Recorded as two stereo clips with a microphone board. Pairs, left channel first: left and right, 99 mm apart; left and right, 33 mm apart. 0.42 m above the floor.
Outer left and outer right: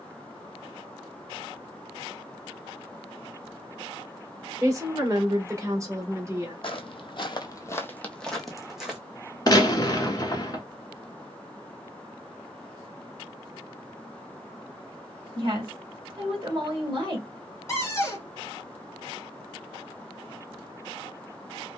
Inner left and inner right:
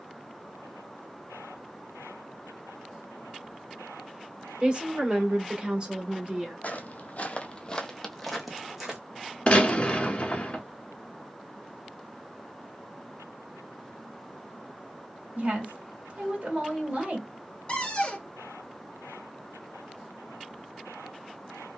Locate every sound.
4.6 s a woman speaking: 30° right (ahead or behind), 1.9 m; by 6.6 s 25° right (ahead or behind), 1.4 m
6.6 s footsteps: 60° left (ahead or behind), 0.8 m; by 9.0 s 10° right (ahead or behind), 1.2 m
9.5 s a gunshot: 40° left (ahead or behind), 0.9 m
15.3 s a woman speaking: 40° right (ahead or behind), 1.6 m
17.7 s a cupboard door: 30° left (ahead or behind), 1.1 m